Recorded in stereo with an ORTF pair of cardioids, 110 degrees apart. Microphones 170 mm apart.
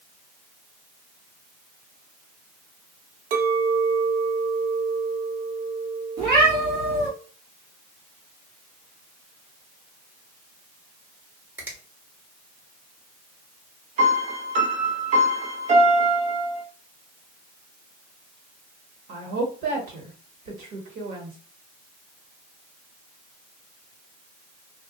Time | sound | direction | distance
3.3 | a clink | 60° right | 0.8 m
6.2 | a cat meowing | 70° right | 1.3 m
11.6 | a finger snap | 10° right | 1.1 m
14.0 | a piano | 50° right | 0.8 m
19.1 | a woman speaking | 70° right | 1.5 m